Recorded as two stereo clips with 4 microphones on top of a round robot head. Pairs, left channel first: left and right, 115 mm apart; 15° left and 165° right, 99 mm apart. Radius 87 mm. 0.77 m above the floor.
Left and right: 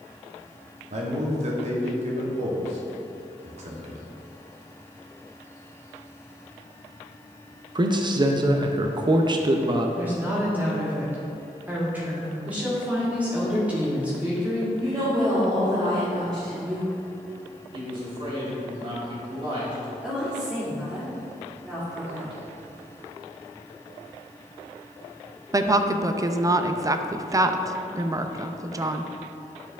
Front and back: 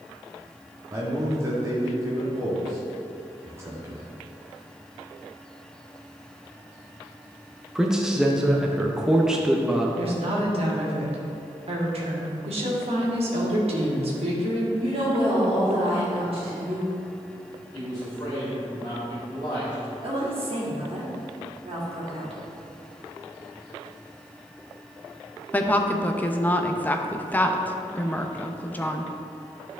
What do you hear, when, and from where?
0.9 s a man speaking: 105° right, 1.5 m
7.8 s a man speaking: 85° right, 0.6 m
10.0 s a woman speaking: 165° right, 1.6 m
12.4 s a woman speaking: 170° right, 1.7 m
14.8 s a woman speaking: 150° right, 1.7 m
17.7 s a man speaking: 55° right, 1.8 m
20.0 s a woman speaking: 175° right, 2 m
25.5 s a woman speaking: 50° right, 0.5 m